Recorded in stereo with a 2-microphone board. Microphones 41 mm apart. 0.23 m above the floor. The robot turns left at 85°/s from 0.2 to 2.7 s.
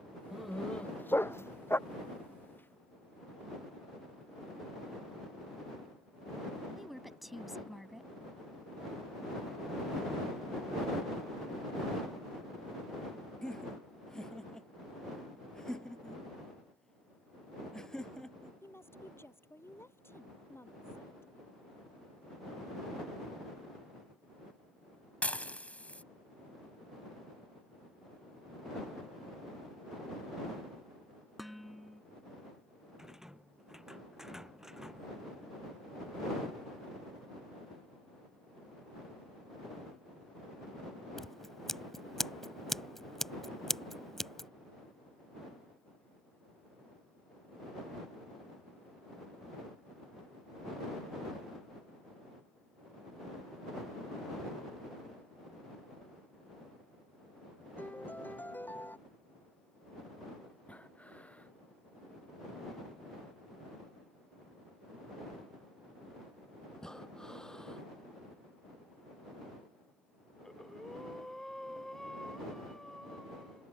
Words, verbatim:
They were but two, said Margaret. He must be just where you left him, Mama said.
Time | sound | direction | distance
0.3 | a dog barking | 10° right (ahead or behind) | ?
6.8 | a woman speaking | centre (ahead or behind) | ?
13.4 | laughter | 15° left (ahead or behind) | ?
18.6 | a woman speaking | 80° left | ?
25.2 | dishes clattering | 35° left (ahead or behind) | ?
31.4 | dishes clattering | centre (ahead or behind) | ?
33.0 | a rattle | 10° right (ahead or behind) | ?
41.2 | scissors | 10° left (ahead or behind) | ?
57.8 | a piano | 50° left (ahead or behind) | ?
60.7 | breathing | 35° left (ahead or behind) | ?
66.7 | breathing | 15° left (ahead or behind) | ?
70.4 | breathing | 10° left (ahead or behind) | ?